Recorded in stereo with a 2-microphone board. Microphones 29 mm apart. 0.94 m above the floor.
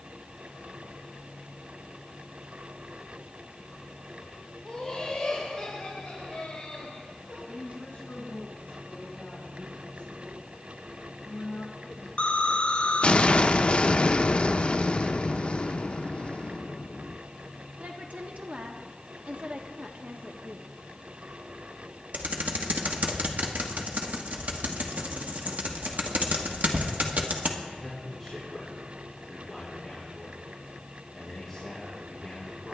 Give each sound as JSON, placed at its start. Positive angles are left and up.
{"t": 4.7, "sound": "laughter", "side_deg": 5, "distance_m": 3.0}
{"t": 7.5, "sound": "a woman speaking", "side_deg": 55, "distance_m": 6.0}
{"t": 12.2, "sound": "an explosion", "side_deg": 45, "distance_m": 0.6}
{"t": 17.8, "sound": "a woman speaking", "side_deg": -55, "distance_m": 1.6}
{"t": 22.1, "sound": "typing on a keyboard", "side_deg": -70, "distance_m": 1.4}
{"t": 27.6, "sound": "a man speaking", "side_deg": 5, "distance_m": 3.0}